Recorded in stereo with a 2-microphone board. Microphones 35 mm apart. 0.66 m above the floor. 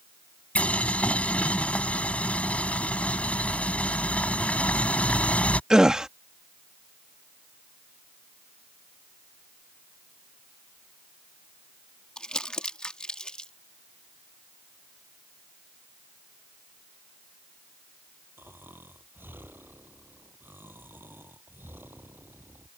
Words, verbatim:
Ugh.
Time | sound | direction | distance
0.6 | boiling | 40° left (ahead or behind) | ?
5.7 | a gasp | 20° right (ahead or behind) | ?
12.2 | crumpling | 30° left (ahead or behind) | ?
18.4 | snoring | 85° right | ?